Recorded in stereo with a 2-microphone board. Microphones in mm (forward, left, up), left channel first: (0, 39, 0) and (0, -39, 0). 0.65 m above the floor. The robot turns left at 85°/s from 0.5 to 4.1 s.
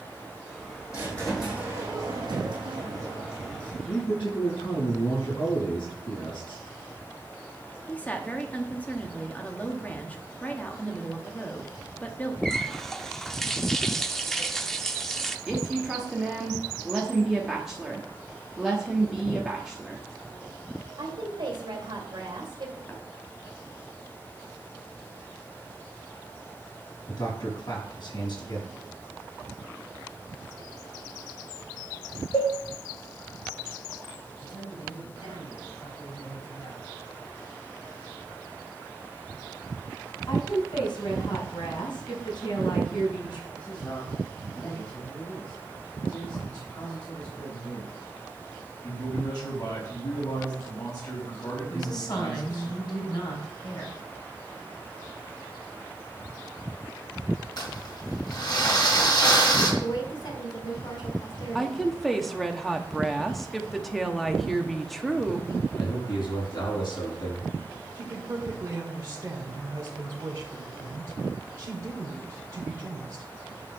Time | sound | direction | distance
0.9 | a squeak | 40° left | 5 m
3.9 | a man speaking | 45° left (ahead or behind) | 5.5 m
7.9 | a woman speaking | 20° left (ahead or behind) | 1.2 m
12.4 | a running tap | 5° left (ahead or behind) | 0.7 m
15.5 | a woman speaking | 5° right (ahead or behind) | 1.3 m
21.0 | a woman speaking | 65° right (ahead or behind) | 2.5 m
22.9 | tapping | 30° left (ahead or behind) | 3.5 m
27.1 | a man speaking | 60° left (ahead or behind) | 5 m
32.3 | a cowbell | 75° left (ahead or behind) | 4.5 m
34.4 | a man speaking | 70° left (ahead or behind) | 4 m
40.3 | a woman speaking | 65° left (ahead or behind) | 4.5 m
43.5 | a man speaking | 40° left (ahead or behind) | 3.5 m
48.8 | a man speaking | 55° left (ahead or behind) | 4.5 m
51.7 | a woman speaking | 60° left (ahead or behind) | 3.5 m
57.6 | crumpling | 55° left (ahead or behind) | 4 m
59.8 | a woman speaking | 65° left (ahead or behind) | 1.9 m
61.5 | a woman speaking | centre (ahead or behind) | 1.0 m
65.8 | a man speaking | 60° left (ahead or behind) | 6.5 m
68.0 | a woman speaking | 30° right (ahead or behind) | 2.5 m